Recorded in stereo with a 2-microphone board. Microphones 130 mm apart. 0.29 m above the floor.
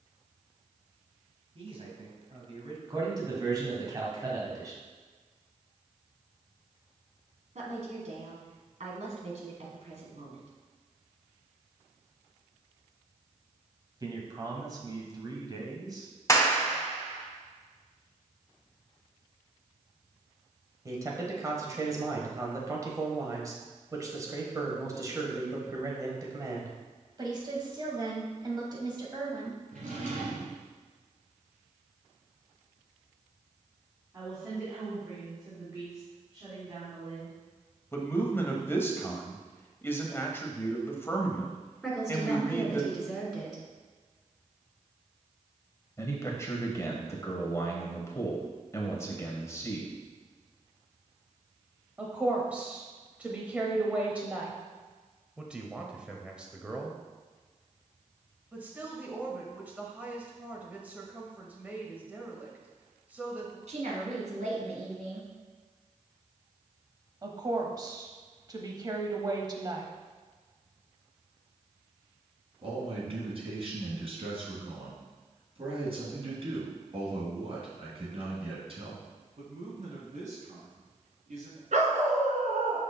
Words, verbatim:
These, I think, uh, the ori- according to the version of the Calcutta edition. But, my dear Dale, I must mention it at the present moment. Can you promise me three days? He attempted to concentrate his mind upon the twenty-four wives, which the strayed bird most assuredly would permit him to command. But he stood still then, and looked at Mister Irwin. I will send it home for you, said the beast, shutting down the lid. But movement of this kind is an attribute of the firmament. Freckles did not feel that, that he deserved it. Then he pictured again the girl lying in the pool, and once again the sea. A corpse, to be carried away tonight. What do you want of him? Asked the girl. But still the orbit which the highest part of its circumference made is derelict, so that... She never reads late in the evening. A corpse, to be carried away tonight. All my dubitation and distress were gone, for I had something to do, although what I could not yet tell. But movement of this kind is an...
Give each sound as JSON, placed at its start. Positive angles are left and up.
{"t": 1.6, "sound": "a man speaking", "side_deg": -50, "distance_m": 1.9}
{"t": 2.9, "sound": "a man speaking", "side_deg": -30, "distance_m": 1.8}
{"t": 7.5, "sound": "a woman speaking", "side_deg": -60, "distance_m": 2.0}
{"t": 14.0, "sound": "a man speaking", "side_deg": -30, "distance_m": 1.5}
{"t": 16.3, "sound": "a clap", "side_deg": 25, "distance_m": 1.4}
{"t": 20.9, "sound": "a man speaking", "side_deg": -25, "distance_m": 1.4}
{"t": 27.2, "sound": "a woman speaking", "side_deg": -35, "distance_m": 1.8}
{"t": 29.7, "sound": "a drawer", "side_deg": -75, "distance_m": 2.5}
{"t": 34.1, "sound": "a woman speaking", "side_deg": -30, "distance_m": 2.5}
{"t": 37.9, "sound": "a man speaking", "side_deg": 20, "distance_m": 1.1}
{"t": 41.8, "sound": "a woman speaking", "side_deg": 0, "distance_m": 2.5}
{"t": 46.0, "sound": "a man speaking", "side_deg": 20, "distance_m": 1.3}
{"t": 52.0, "sound": "a woman speaking", "side_deg": -10, "distance_m": 1.0}
{"t": 55.4, "sound": "a man speaking", "side_deg": -10, "distance_m": 0.9}
{"t": 58.5, "sound": "a woman speaking", "side_deg": -15, "distance_m": 1.4}
{"t": 63.7, "sound": "a woman speaking", "side_deg": -65, "distance_m": 2.5}
{"t": 67.2, "sound": "a woman speaking", "side_deg": -30, "distance_m": 1.2}
{"t": 72.6, "sound": "a man speaking", "side_deg": -45, "distance_m": 2.5}
{"t": 79.4, "sound": "a man speaking", "side_deg": -65, "distance_m": 3.0}
{"t": 81.7, "sound": "a dog barking", "side_deg": -75, "distance_m": 1.5}